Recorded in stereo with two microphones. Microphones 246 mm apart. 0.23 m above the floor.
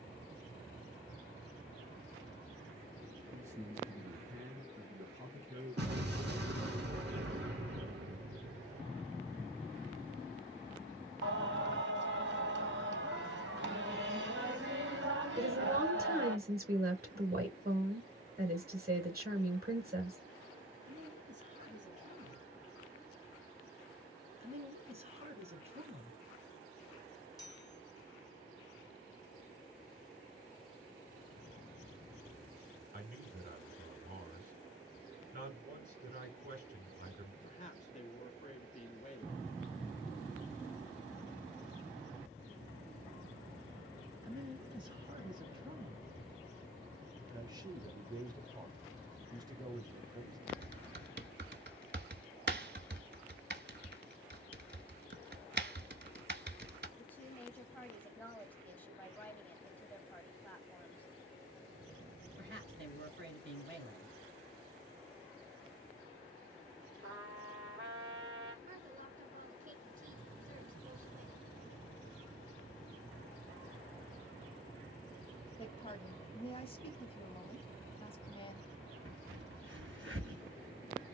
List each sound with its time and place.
3.3 s a man speaking: 30° right (ahead or behind), 2.5 m
5.8 s an explosion: 45° right (ahead or behind), 2 m
11.2 s singing: 55° right (ahead or behind), 3 m
15.4 s a woman speaking: 40° right (ahead or behind), 3 m
20.8 s a woman speaking: 30° right (ahead or behind), 3.5 m
24.4 s a woman speaking: 30° right (ahead or behind), 2 m
27.4 s a chime: 15° left (ahead or behind), 1.3 m
32.9 s a man speaking: 35° right (ahead or behind), 3 m
37.4 s a woman speaking: 30° left (ahead or behind), 1.3 m
44.2 s a woman speaking: 20° right (ahead or behind), 0.9 m
47.3 s a man speaking: 15° right (ahead or behind), 0.9 m
50.5 s typing on a keyboard: 45° right (ahead or behind), 0.7 m
57.0 s a woman speaking: 5° left (ahead or behind), 1.0 m
62.4 s a woman speaking: 50° right (ahead or behind), 2 m
67.0 s a trumpet: 55° right (ahead or behind), 2.5 m
68.7 s a woman speaking: 35° right (ahead or behind), 2.5 m
75.6 s a woman speaking: 25° left (ahead or behind), 0.9 m
79.0 s a crack: 55° right (ahead or behind), 3 m